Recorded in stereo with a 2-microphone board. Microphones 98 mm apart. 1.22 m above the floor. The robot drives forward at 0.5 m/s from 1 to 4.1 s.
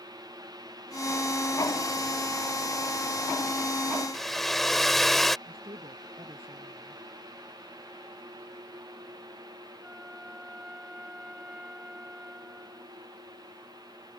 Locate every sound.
4.1 s a hair dryer: 5° left (ahead or behind)
5.5 s a woman speaking: 70° right (ahead or behind)
9.8 s a trumpet: 10° right (ahead or behind)